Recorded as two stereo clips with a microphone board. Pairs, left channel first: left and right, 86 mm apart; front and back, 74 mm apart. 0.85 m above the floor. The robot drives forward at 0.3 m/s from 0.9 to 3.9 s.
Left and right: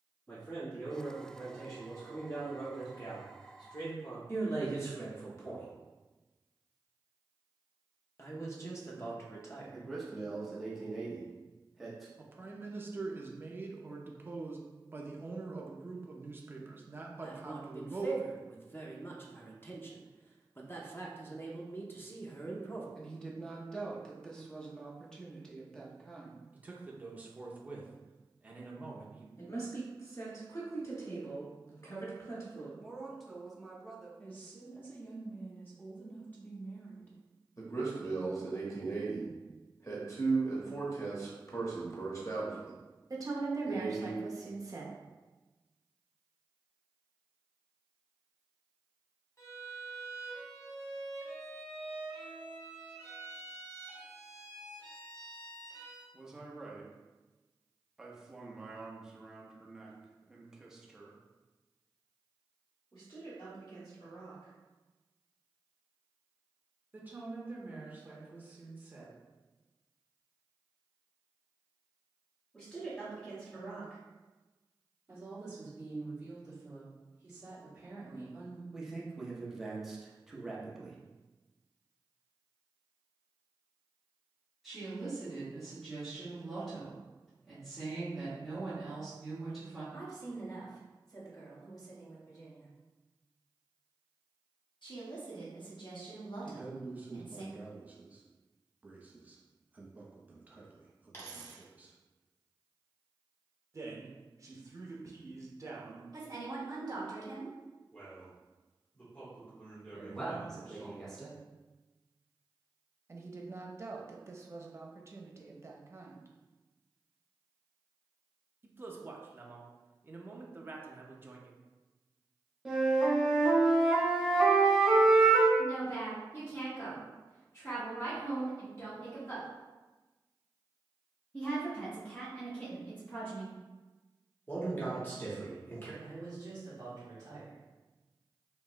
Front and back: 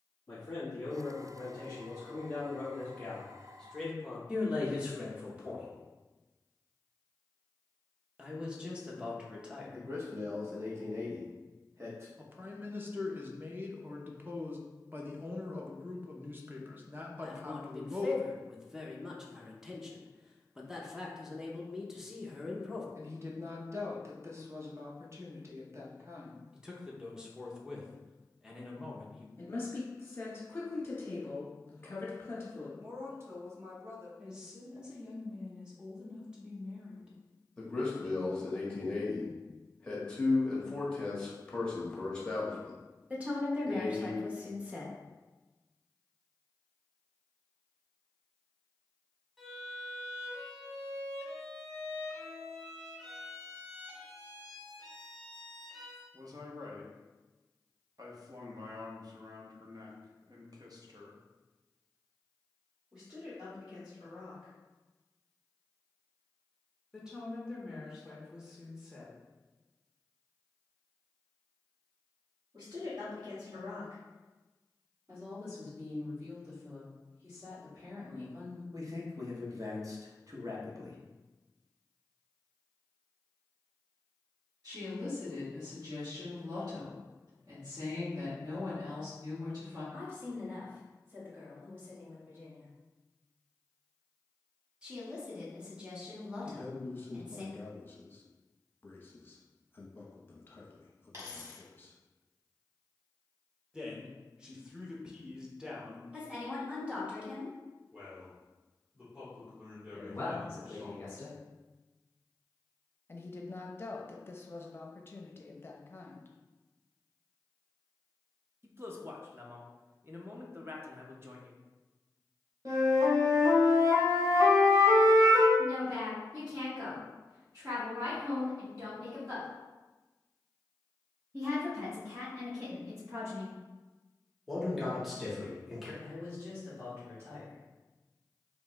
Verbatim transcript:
My friend, the owner of the plantation, was coming down the road at a gallop, straight upon. Here lay his dreadful point. I was just about to retire. The Griswolds in eighteen eighty had... A prime minister is made or deposed by the owner of a group of newspapers, not by popular vote. I've not been favoured with very much of her attention, but that fact has enabled me to see her in Provo. And he did not doubt that this was an opportunity of that kind. He took the dose forthwith, and in a moment he... It must be sent quickly to table, covered plentifully. Moronto was my brother. As soon as a young man is old enough to be married. The Griswolds in eighteen eighty had two and four-tenths person per establishment. The tone of their marriage life was soon set. Was I right? I flung my arms around her neck and kissed her. We stood it up against a rock. The tone of their marriage life was soon set. We stood it up against a rock. As all this was being revealed to Philip, he sat apparently un... We think we have advanced too rapidly. She elicited the suggestion of Lotto, and saying that no one else knew where to find... I've seen enough, said the girl who was sitting with Virginia. She elicited the suggestion of Lotto. He had loosened my galluses, braces, and buckled them tightly above my hips. Then she threw the peas down. Has anyone undoctored him? Well, the public learned everything. Well, said Lady Augusta. And he did not doubt that this was an opportunity of that kind. Keep close watch, Lamont. In a moment, the rat and I will join you. No, Bab, you can't go. Travel right home and don't make a buck. He had for pets a cat and a kitten, its progeny. Waldron got it stiffly and carried. I was just about to retire.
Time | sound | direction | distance
0.3 | a man speaking | 35° left | 1.2 m
4.3 | a man speaking | 120° left | 1.1 m
8.2 | a man speaking | 115° left | 0.7 m
9.7 | a man speaking | straight behind | 0.7 m
12.2 | a man speaking | 135° right | 0.5 m
17.2 | a man speaking | 105° left | 0.5 m
22.9 | a woman speaking | 165° left | 0.7 m
26.5 | a man speaking | 120° right | 0.6 m
29.4 | a woman speaking | 50° left | 1.3 m
32.8 | a woman speaking | straight behind | 0.8 m
34.2 | a woman speaking | 120° left | 0.8 m
37.6 | a man speaking | 70° left | 1.0 m
43.1 | a woman speaking | 115° right | 0.9 m
49.4 | a violin | 85° left | 0.9 m
56.1 | a man speaking | 175° right | 0.7 m
62.9 | a woman speaking | 115° left | 1.5 m
66.9 | a woman speaking | 115° right | 0.8 m
72.5 | a woman speaking | 175° left | 1.8 m
75.1 | a woman speaking | 145° right | 1.9 m
78.7 | a man speaking | 175° right | 0.7 m
84.6 | a woman speaking | 175° right | 1.5 m
89.9 | a woman speaking | 125° left | 1.3 m
94.8 | a woman speaking | 105° left | 1.2 m
96.5 | a man speaking | 35° right | 0.7 m
101.1 | a dropped coin | 145° left | 1.0 m
103.7 | a man speaking | 105° right | 0.8 m
106.1 | a woman speaking | 110° right | 1.4 m
107.9 | a man speaking | 130° left | 1.1 m
109.9 | a man speaking | 25° left | 1.1 m
113.1 | a woman speaking | 45° right | 0.5 m
118.6 | a man speaking | 140° right | 0.5 m
122.7 | a flute | 170° right | 0.9 m
125.6 | a woman speaking | 145° left | 1.3 m
131.3 | a woman speaking | 155° left | 0.8 m
134.5 | a man speaking | 95° left | 0.9 m
136.0 | a man speaking | 135° right | 1.8 m